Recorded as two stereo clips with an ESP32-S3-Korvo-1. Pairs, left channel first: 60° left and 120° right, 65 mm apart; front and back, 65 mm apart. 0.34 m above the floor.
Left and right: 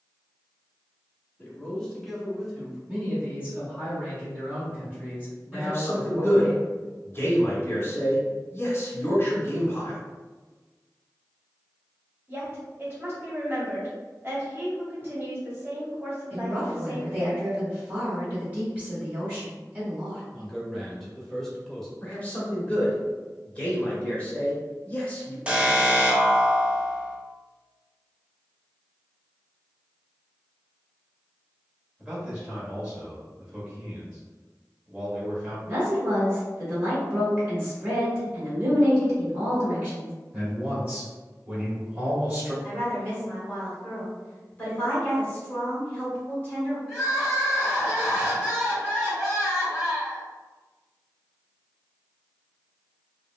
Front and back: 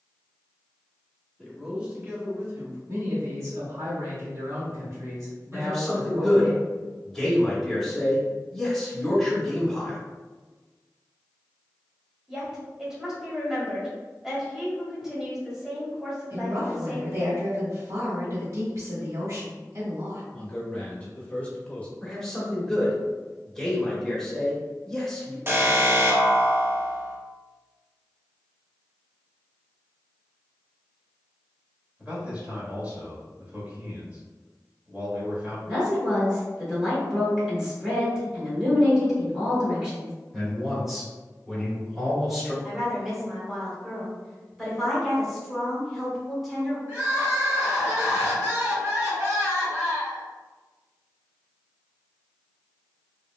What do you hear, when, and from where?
1.4 s a man speaking: 75° left, 0.8 m; by 2.8 s 160° left, 1.3 m
2.9 s a man speaking: 175° left, 1.7 m
5.5 s a man speaking: 80° left, 1.1 m
12.3 s a woman speaking: 105° right, 1.2 m
16.3 s a woman speaking: 175° left, 1.8 m
20.3 s a man speaking: 15° right, 0.8 m
22.0 s a man speaking: 70° left, 1.0 m
25.5 s an alarm: straight behind, 0.6 m
32.0 s a man speaking: 175° right, 1.1 m
35.7 s a woman speaking: 125° right, 1.2 m
40.3 s a man speaking: 105° right, 1.2 m
42.6 s a woman speaking: 95° left, 1.6 m
46.9 s crying: 160° left, 1.7 m